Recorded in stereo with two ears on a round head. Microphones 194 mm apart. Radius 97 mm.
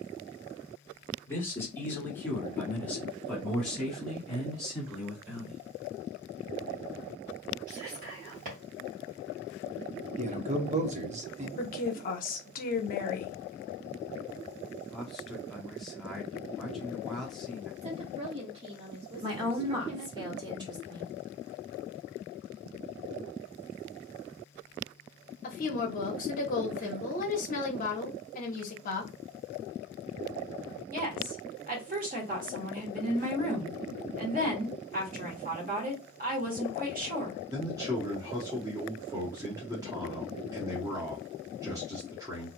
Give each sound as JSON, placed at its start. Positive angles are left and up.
{"t": 1.3, "sound": "a man speaking", "side_deg": 10, "distance_m": 1.4}
{"t": 7.7, "sound": "whispering", "side_deg": -40, "distance_m": 1.3}
{"t": 10.2, "sound": "a man speaking", "side_deg": -30, "distance_m": 0.7}
{"t": 11.6, "sound": "a woman speaking", "side_deg": 40, "distance_m": 0.8}
{"t": 14.9, "sound": "a man speaking", "side_deg": 0, "distance_m": 0.9}
{"t": 17.8, "sound": "a woman speaking", "side_deg": -25, "distance_m": 0.7}
{"t": 19.2, "sound": "a woman speaking", "side_deg": -20, "distance_m": 1.5}
{"t": 25.4, "sound": "a woman speaking", "side_deg": 40, "distance_m": 0.9}
{"t": 30.9, "sound": "a woman speaking", "side_deg": -40, "distance_m": 1.2}
{"t": 37.5, "sound": "a man speaking", "side_deg": -15, "distance_m": 1.0}